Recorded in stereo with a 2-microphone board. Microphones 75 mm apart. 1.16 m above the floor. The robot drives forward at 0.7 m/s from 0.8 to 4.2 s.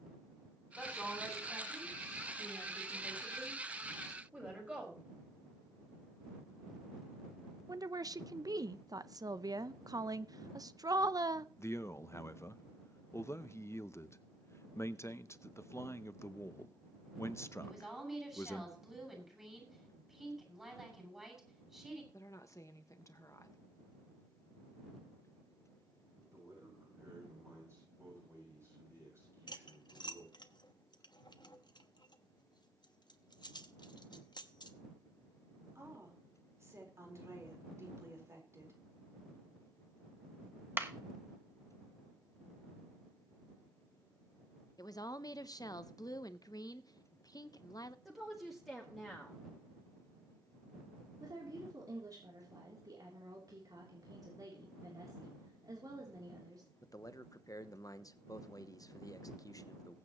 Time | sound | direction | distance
0.8 | a woman speaking | 15° right (ahead or behind) | 8.5 m
7.7 | a woman speaking | 55° right (ahead or behind) | 0.6 m
11.6 | a man speaking | 40° left (ahead or behind) | 0.7 m
17.6 | a woman speaking | 10° right (ahead or behind) | 7 m
22.1 | a woman speaking | 45° left (ahead or behind) | 1.6 m
26.2 | a man speaking | 40° right (ahead or behind) | 6.5 m
29.5 | cutlery clinking | 75° left (ahead or behind) | 1.0 m
35.8 | a woman speaking | 40° right (ahead or behind) | 4.5 m
40.8 | a clap | 30° right (ahead or behind) | 1.0 m
44.8 | a woman speaking | 55° left (ahead or behind) | 0.8 m
48.0 | a woman speaking | centre (ahead or behind) | 2 m
51.2 | a woman speaking | 55° right (ahead or behind) | 3.5 m
56.8 | a man speaking | 50° left (ahead or behind) | 0.9 m